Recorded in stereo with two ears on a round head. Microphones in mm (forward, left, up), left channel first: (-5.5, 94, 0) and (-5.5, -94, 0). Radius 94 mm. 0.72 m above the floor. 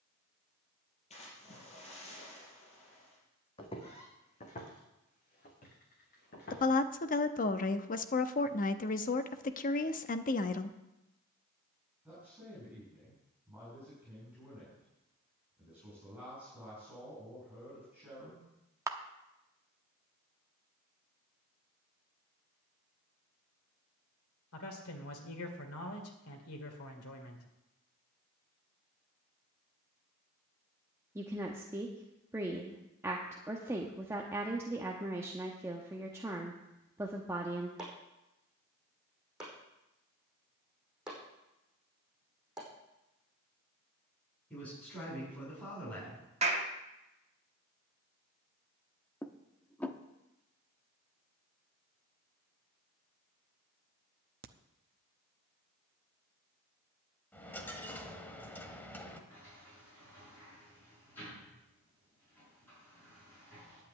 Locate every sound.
1.1 s a splash: 30° left (ahead or behind), 5 m
3.6 s footsteps: 25° left (ahead or behind), 2.5 m; by 6.6 s 45° left (ahead or behind), 4 m
6.5 s a woman speaking: 40° left (ahead or behind), 0.7 m
12.1 s a man speaking: 5° right (ahead or behind), 5.5 m
18.9 s a camera shutter: 15° right (ahead or behind), 0.9 m
24.5 s a man speaking: 75° left (ahead or behind), 2 m
31.1 s a woman speaking: 15° right (ahead or behind), 0.9 m
37.8 s chopping: 5° right (ahead or behind), 5 m
44.5 s a man speaking: 5° left (ahead or behind), 7.5 m
46.4 s a clap: 30° right (ahead or behind), 1.5 m
49.2 s dishes clattering: 10° left (ahead or behind), 0.7 m
54.4 s a crack: 45° right (ahead or behind), 0.6 m
57.3 s a dropped coin: 10° left (ahead or behind), 1.2 m
59.3 s a sliding door: 10° left (ahead or behind), 7.5 m